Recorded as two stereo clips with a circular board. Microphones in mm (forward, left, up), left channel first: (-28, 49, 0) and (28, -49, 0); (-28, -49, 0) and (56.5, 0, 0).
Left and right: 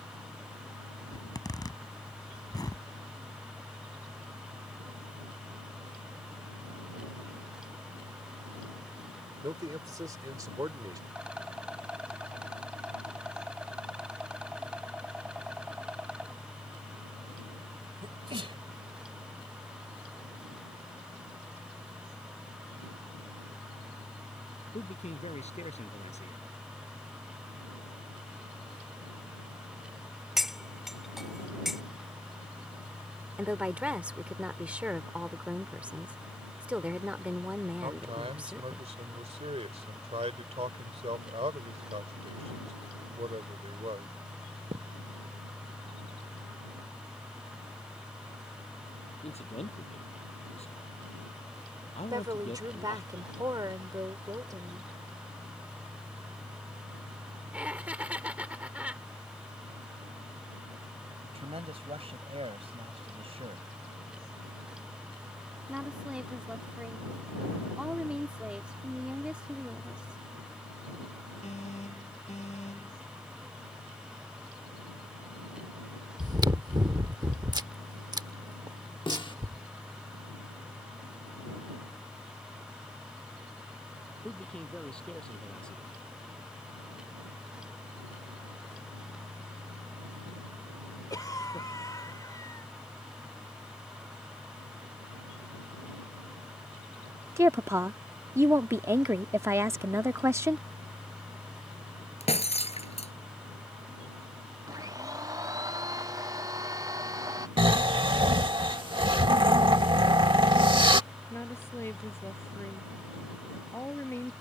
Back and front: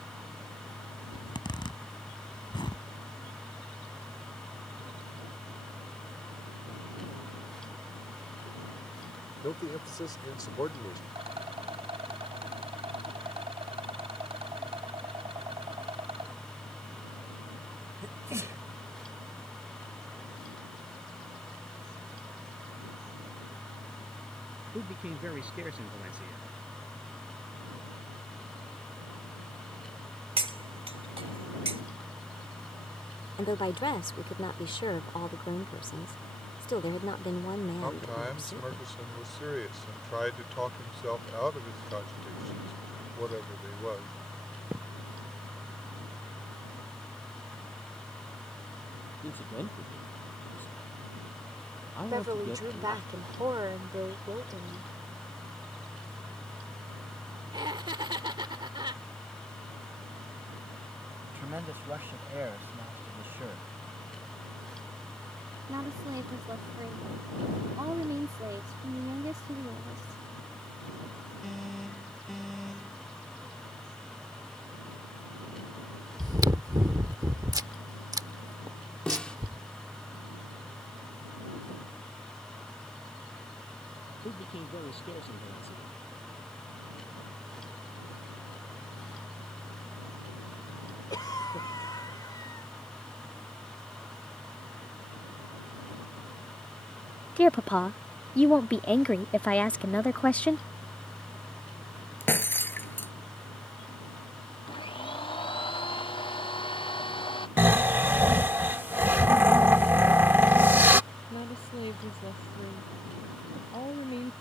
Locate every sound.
1.1 s a zipper: 175° left
9.4 s a man speaking: 110° right
11.1 s a rattle: 20° left
18.0 s a sneeze: 30° right
24.7 s a man speaking: 110° left
30.4 s cutlery clinking: 25° left
33.4 s a woman speaking: 135° right
37.8 s a man speaking: 60° right
44.7 s a thud: 45° right
49.2 s a man speaking: 140° left
52.0 s a woman speaking: 10° right
57.5 s laughter: 15° left
61.3 s a man speaking: 35° right
65.7 s a woman speaking: 15° left
71.4 s an alarm: 120° left
76.2 s chewing: 15° right
79.1 s a snare drum: 135° left
84.2 s a man speaking: 160° right
91.1 s a cough: 170° left
97.4 s a woman speaking: 90° right
102.2 s breaking glass: 145° left
104.7 s a blender: 120° right
107.6 s snoring: 30° right
111.3 s a woman speaking: 170° right